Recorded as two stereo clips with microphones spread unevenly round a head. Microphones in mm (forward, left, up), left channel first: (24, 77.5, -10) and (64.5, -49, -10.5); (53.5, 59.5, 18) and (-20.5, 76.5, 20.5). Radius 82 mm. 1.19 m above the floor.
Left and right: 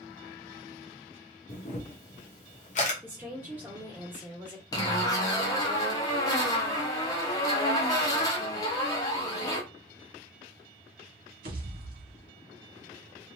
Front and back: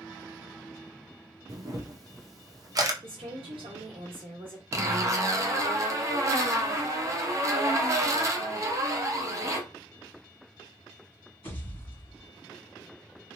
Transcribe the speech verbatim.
The stranger's only answer was a...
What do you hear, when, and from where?
1.5 s a camera shutter: 140° left, 0.8 m
3.0 s a woman speaking: 150° right, 1.0 m
4.7 s a zipper: 160° left, 0.7 m
11.4 s a pop: 75° right, 1.7 m